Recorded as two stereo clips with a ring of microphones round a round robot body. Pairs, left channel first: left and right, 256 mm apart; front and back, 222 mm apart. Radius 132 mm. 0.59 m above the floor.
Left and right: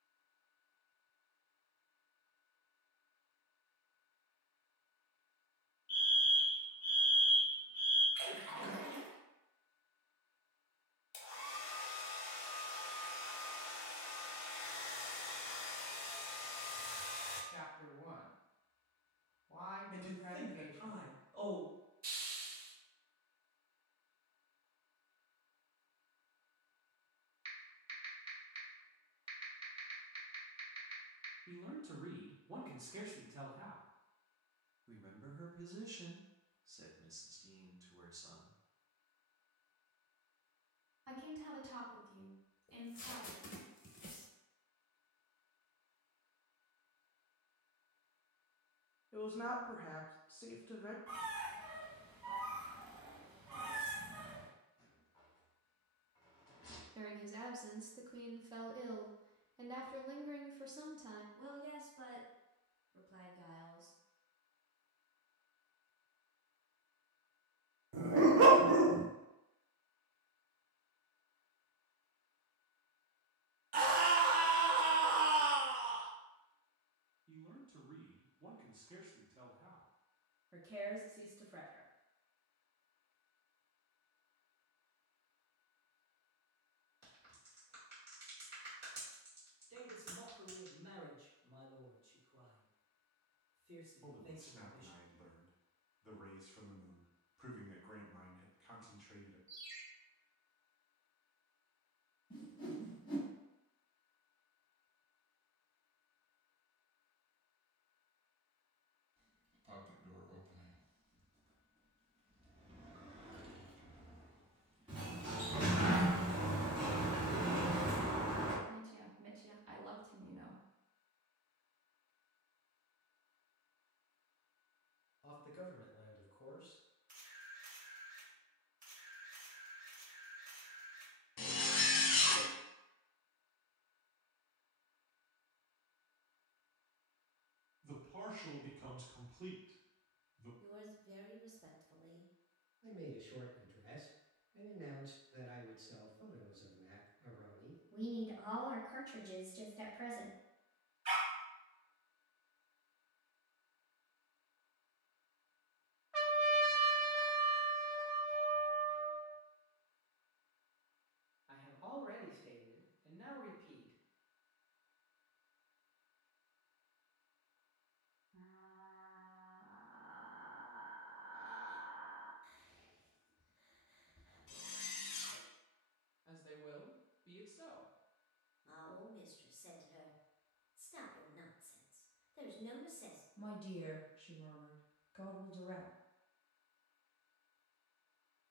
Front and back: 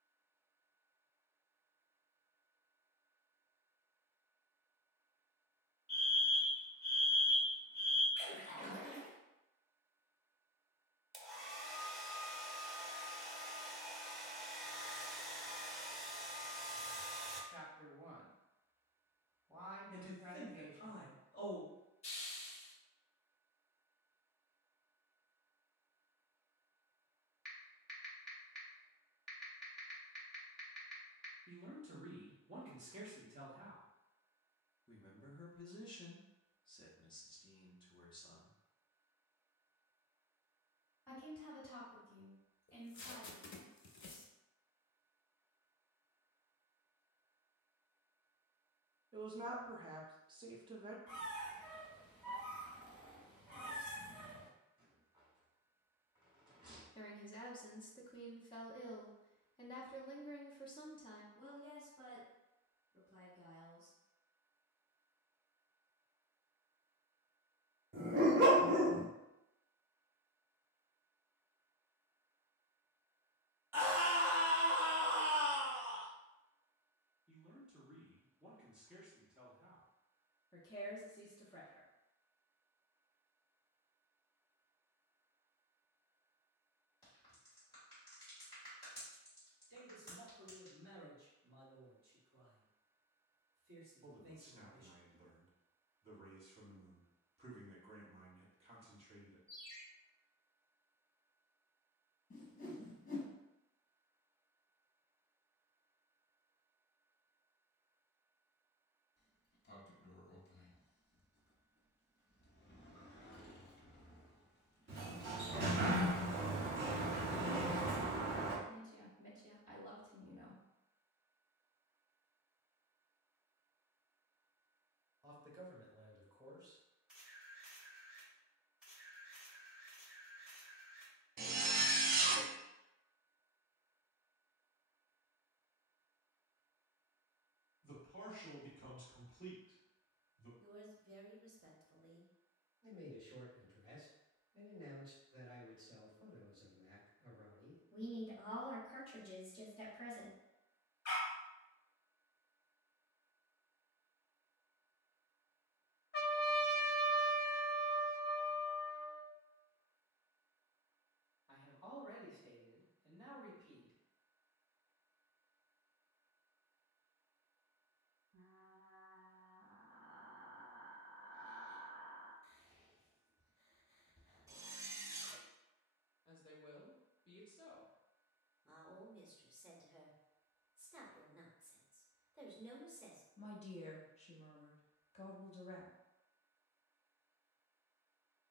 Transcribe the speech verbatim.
Chapter one. Why did you think that I... Oh... He learned to read, one can scarcely tell how. Remember her position, said Missus Dean to her son. I came to have a talk with you, in private. It was not, perhaps, safe to venture. During his absence, the Queen fell ill, and after lingering for some time... Well, yes, but... replied Giles. He learned to read, one can scarcely tell how. Her cares ceased to fret her. David's mockery of marriage, my lord, she cried, fiercely facing the bishop. I had learned the rays from the moon, proving that Grantline had concentrated it. Pocket door opening. Mitya, Mitya, I loved him, you know. Off the government land, of course. The partial becomes complete. The Yours very respectfully. I made a short address and announced that I would sell photos of Mac Aroni. We need all our cartridges just at present. I have already stated, and now repeat. As they will, be it so. Our old mistress said to her, "Stop your nonsense. There's no necessity." My dear, she murmured, God will direct.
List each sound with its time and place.
5.9 s a fire alarm: 90° left, 1.5 m
8.2 s a splash: 65° right, 0.9 m
11.1 s a hair dryer: 90° left, 0.6 m
17.5 s a man speaking: 110° left, 1.2 m
19.9 s a man speaking: 15° right, 1.2 m
22.0 s a hiss: 50° right, 0.6 m
27.4 s typing on a keyboard: 85° right, 0.8 m
31.5 s a man speaking: 155° right, 0.7 m
34.9 s a man speaking: 35° right, 0.6 m
41.1 s a woman speaking: 80° right, 1.9 m
42.7 s tape being pulled: 30° left, 0.5 m
49.1 s a woman speaking: 160° left, 0.6 m
51.1 s a squeak: 85° right, 1.7 m
54.8 s a rattle: 145° left, 1.1 m
57.0 s a woman speaking: 35° right, 0.6 m
61.3 s a woman speaking: 105° right, 1.0 m
67.9 s a dog barking: 125° right, 0.5 m
73.7 s a scream: 110° right, 0.7 m
77.3 s a man speaking: 100° right, 0.8 m
80.5 s a woman speaking: 35° right, 0.7 m
87.0 s a crack: 65° right, 1.6 m
89.7 s a man speaking: 150° right, 1.6 m
94.0 s a man speaking: straight behind, 1.1 m
99.5 s a ringtone: 85° right, 1.3 m
102.3 s a whoosh: 25° left, 0.9 m
109.2 s a sliding door: 25° right, 0.6 m
114.9 s a sliding door: 155° right, 1.2 m
118.7 s a woman speaking: 105° right, 1.2 m
125.2 s a man speaking: 115° left, 0.9 m
127.1 s a camera shutter: 100° right, 1.0 m
131.4 s a zipper: 130° left, 0.5 m
137.8 s a man speaking: 45° right, 1.3 m
140.6 s a woman speaking: 160° right, 0.7 m
142.8 s a man speaking: 115° right, 1.5 m
147.9 s a woman speaking: 35° right, 1.0 m
151.1 s a dog barking: 25° right, 0.7 m
156.1 s a trumpet: 5° right, 1.0 m
161.5 s a man speaking: 125° right, 1.4 m
168.3 s frying: 155° right, 0.7 m
172.4 s whispering: 10° right, 1.0 m
174.5 s a zipper: 105° left, 0.6 m
176.2 s a woman speaking: 35° left, 0.7 m
178.7 s a woman speaking: 105° left, 0.8 m
183.4 s a woman speaking: 35° left, 0.8 m